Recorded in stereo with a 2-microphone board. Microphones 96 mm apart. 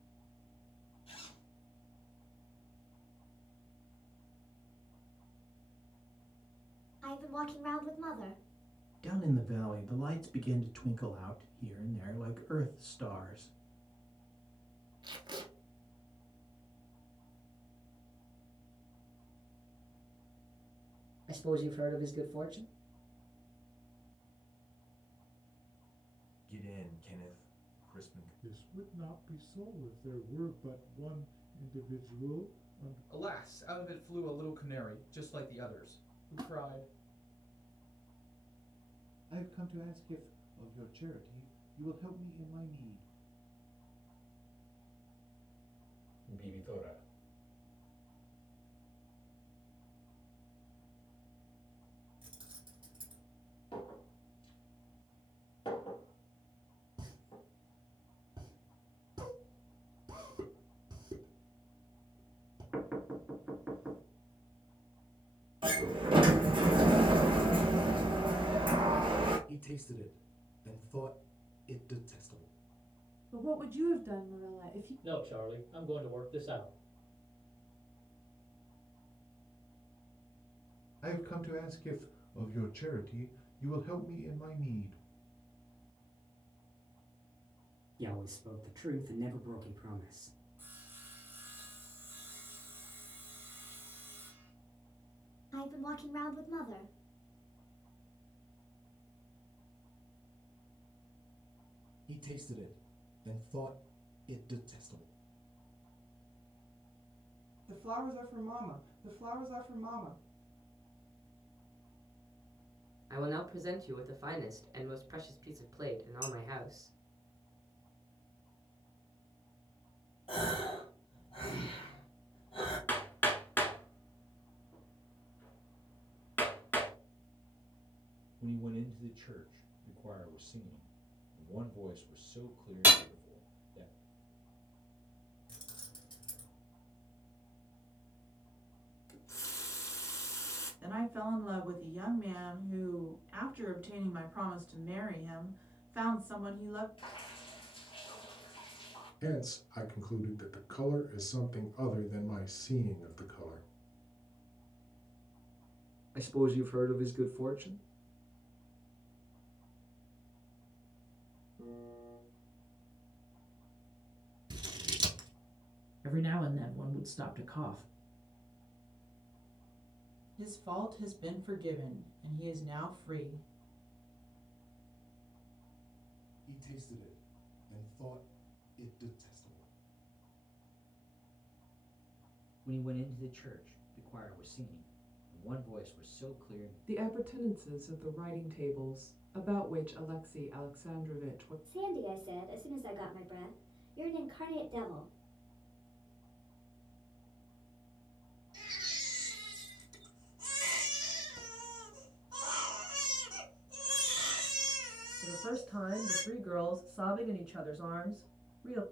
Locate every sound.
1.1 s a zipper: 70° left (ahead or behind), 1.1 m
7.0 s a woman speaking: 10° left (ahead or behind), 1.4 m
9.0 s a man speaking: 5° left (ahead or behind), 1.3 m
15.0 s tape being pulled: 50° right (ahead or behind), 1.0 m
21.3 s a man speaking: 50° right (ahead or behind), 2.5 m
26.5 s a man speaking: 10° left (ahead or behind), 1.4 m
28.4 s a man speaking: 40° right (ahead or behind), 1.5 m
33.1 s a man speaking: 40° left (ahead or behind), 1.5 m
36.4 s a splash: 45° right (ahead or behind), 0.7 m
39.3 s a man speaking: 60° right (ahead or behind), 2.5 m
46.3 s a man speaking: 15° left (ahead or behind), 1.6 m
52.2 s keys jangling: 55° right (ahead or behind), 2 m
53.7 s a clink: 60° left (ahead or behind), 1.7 m
57.0 s a pop: 45° right (ahead or behind), 3 m
62.7 s knocking: 15° right (ahead or behind), 1.5 m
65.6 s a sliding door: 60° right (ahead or behind), 1.1 m
69.5 s a man speaking: 20° left (ahead or behind), 1.3 m
73.3 s a woman speaking: 20° right (ahead or behind), 1.4 m
75.0 s a man speaking: 55° right (ahead or behind), 2.5 m
81.0 s a man speaking: 35° left (ahead or behind), 1.5 m
88.0 s a man speaking: 35° right (ahead or behind), 3 m
90.6 s sawing: 20° right (ahead or behind), 1.7 m
95.5 s a woman speaking: 35° left (ahead or behind), 1.5 m
102.1 s a man speaking: 50° right (ahead or behind), 2.5 m
107.7 s a woman speaking: 60° right (ahead or behind), 3 m
113.1 s a man speaking: 35° right (ahead or behind), 1.3 m
116.2 s dishes clattering: 50° right (ahead or behind), 2 m
120.3 s a gasp: 65° left (ahead or behind), 2 m
122.9 s hammering: 20° left (ahead or behind), 1.3 m
128.4 s a man speaking: 50° right (ahead or behind), 2 m
132.8 s hammering: 20° right (ahead or behind), 1.1 m
135.5 s keys jangling: 55° left (ahead or behind), 1.9 m
139.1 s a running tap: 30° left (ahead or behind), 0.8 m
140.8 s a woman speaking: 15° right (ahead or behind), 1.9 m
147.0 s dripping: 65° left (ahead or behind), 1.0 m
149.2 s a man speaking: 40° left (ahead or behind), 1.5 m
156.2 s a man speaking: 20° right (ahead or behind), 1.1 m
161.6 s a piano: 45° right (ahead or behind), 1.9 m
164.5 s scissors: 50° right (ahead or behind), 1.1 m
166.0 s a man speaking: 35° right (ahead or behind), 1.9 m
170.4 s a woman speaking: 50° right (ahead or behind), 1.8 m
176.5 s a man speaking: 50° left (ahead or behind), 2.5 m
182.7 s a man speaking: 10° left (ahead or behind), 1.4 m
186.9 s a woman speaking: 15° right (ahead or behind), 1.2 m
191.7 s a woman speaking: 50° right (ahead or behind), 3 m
198.5 s a baby crying: 50° right (ahead or behind), 3 m
205.2 s a woman speaking: 5° right (ahead or behind), 1.1 m